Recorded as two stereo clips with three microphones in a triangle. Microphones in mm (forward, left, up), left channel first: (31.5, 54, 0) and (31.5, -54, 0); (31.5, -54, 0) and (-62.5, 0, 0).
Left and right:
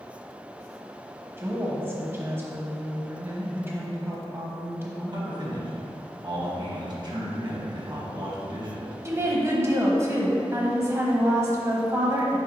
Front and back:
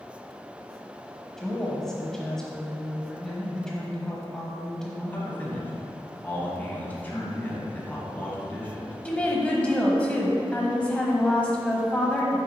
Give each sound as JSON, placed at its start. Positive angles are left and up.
{"t": 1.4, "sound": "a woman speaking", "azimuth_deg": -110, "distance_m": 1.0}
{"t": 5.1, "sound": "a man speaking", "azimuth_deg": -95, "distance_m": 1.3}
{"t": 9.1, "sound": "a woman speaking", "azimuth_deg": -95, "distance_m": 1.0}